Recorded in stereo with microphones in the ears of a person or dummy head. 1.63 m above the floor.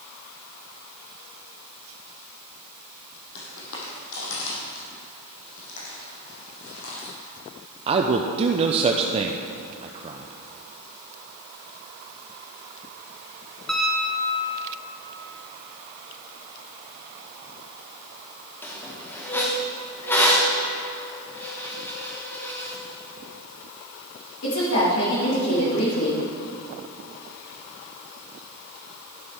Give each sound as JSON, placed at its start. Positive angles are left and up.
{"t": 3.4, "sound": "footsteps", "side_deg": 60, "distance_m": 3.5}
{"t": 7.9, "sound": "a man speaking", "side_deg": -25, "distance_m": 0.7}
{"t": 13.7, "sound": "a piano", "side_deg": 0, "distance_m": 0.8}
{"t": 18.6, "sound": "a squeak", "side_deg": 5, "distance_m": 1.1}
{"t": 24.4, "sound": "a woman speaking", "side_deg": 65, "distance_m": 4.5}